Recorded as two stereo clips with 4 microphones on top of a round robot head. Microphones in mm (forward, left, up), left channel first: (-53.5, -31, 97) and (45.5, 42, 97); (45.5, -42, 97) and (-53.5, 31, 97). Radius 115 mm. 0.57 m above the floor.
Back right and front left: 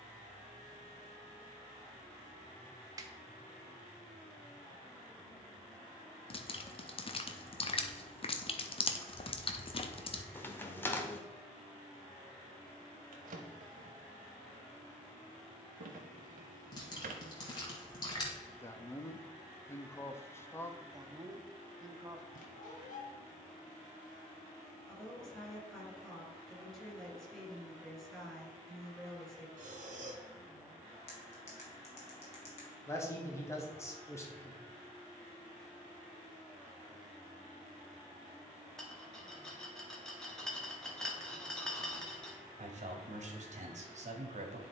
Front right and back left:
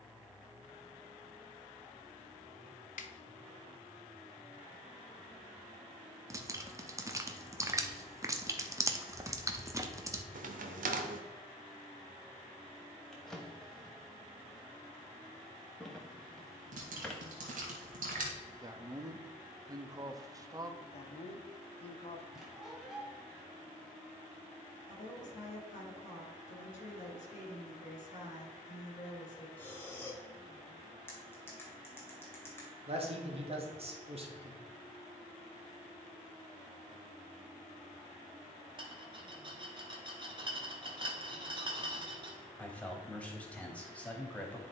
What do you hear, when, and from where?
3.0 s a snare drum: 25° right, 0.7 m
6.3 s dripping: 160° right, 0.9 m
10.3 s a crack: 140° left, 0.8 m
13.1 s a drawer: 50° left, 0.9 m
16.7 s dripping: 160° left, 1.6 m
18.5 s a man speaking: 165° left, 0.8 m
20.8 s a man speaking: 15° right, 1.1 m
22.3 s a squeak: 130° right, 1.5 m
24.9 s a woman speaking: 60° right, 3.5 m
29.6 s breathing: 40° left, 1.2 m
31.1 s cutlery clinking: 110° right, 2 m
32.9 s a man speaking: 155° left, 1.8 m
38.8 s a rattle: 135° left, 1.6 m
42.6 s a man speaking: 40° left, 1.6 m